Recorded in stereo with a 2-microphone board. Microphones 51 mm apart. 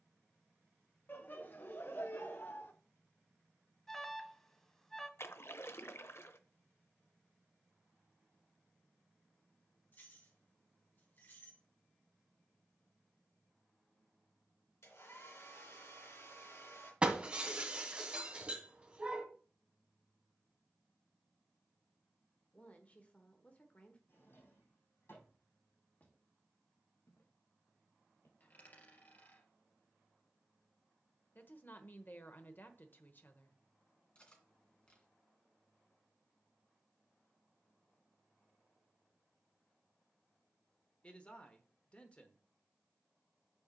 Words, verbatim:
One she saw was her grandfather. That does not mean they are unadapted to each other. It is I, Denton.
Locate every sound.
1.1 s laughter: 40° left (ahead or behind), 1.6 m; by 2.7 s 50° left (ahead or behind), 1.1 m
3.9 s an alarm: 10° left (ahead or behind), 1.2 m
5.2 s a splash: 55° left (ahead or behind), 0.7 m
9.9 s keys jangling: 40° left (ahead or behind), 2.5 m
14.8 s a hair dryer: 60° left (ahead or behind), 3.5 m
17.0 s breaking glass: 20° right (ahead or behind), 1.8 m
22.5 s a woman speaking: 30° left (ahead or behind), 1.3 m
24.1 s a drawer: 45° left (ahead or behind), 4.5 m
26.0 s footsteps: 35° left (ahead or behind), 3 m; by 28.3 s 80° left, 3.5 m
28.4 s a dropped coin: 35° left (ahead or behind), 3 m
31.4 s a woman speaking: 40° left (ahead or behind), 1.0 m
34.1 s cutlery clinking: 20° left (ahead or behind), 2.5 m
41.0 s a man speaking: 25° left (ahead or behind), 1.2 m